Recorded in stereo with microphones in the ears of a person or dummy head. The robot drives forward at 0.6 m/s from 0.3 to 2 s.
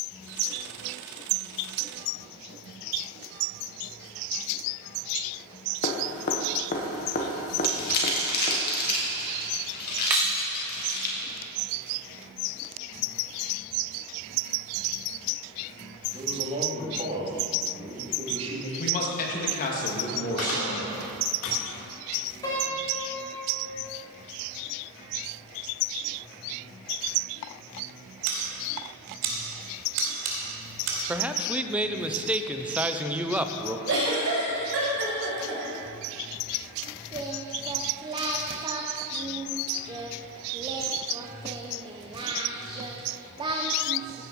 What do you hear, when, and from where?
5.8 s dripping: 35° left (ahead or behind), 1.2 m
7.6 s crumpling: 55° left (ahead or behind), 3 m
10.1 s breaking glass: 5° right (ahead or behind), 1.3 m
16.1 s a man speaking: 30° right (ahead or behind), 3 m
18.8 s a man speaking: 45° left (ahead or behind), 2.5 m
20.4 s a cupboard door: 75° left (ahead or behind), 3.5 m
22.4 s a piano: 20° left (ahead or behind), 3 m
28.3 s scissors: 50° right (ahead or behind), 2 m
31.1 s a man speaking: 5° right (ahead or behind), 0.8 m
33.9 s a giggle: 55° right (ahead or behind), 3.5 m
37.1 s singing: 15° right (ahead or behind), 0.8 m